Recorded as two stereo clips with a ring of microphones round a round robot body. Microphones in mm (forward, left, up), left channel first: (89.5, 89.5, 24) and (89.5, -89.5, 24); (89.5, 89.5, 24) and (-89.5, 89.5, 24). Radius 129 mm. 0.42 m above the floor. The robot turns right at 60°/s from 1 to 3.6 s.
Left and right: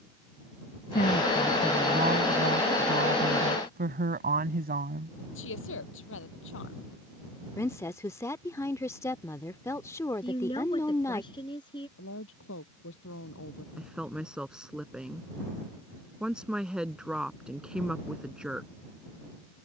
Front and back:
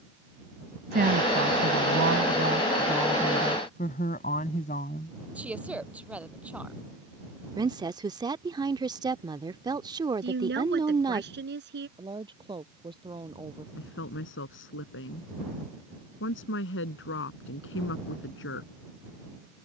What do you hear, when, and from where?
0.9 s a woman speaking: 145° left; by 5.1 s 60° right
5.3 s a woman speaking: 100° left
7.6 s a woman speaking: 145° left
10.2 s a woman speaking: 160° left
12.0 s a woman speaking: 115° left
13.8 s a woman speaking: 5° right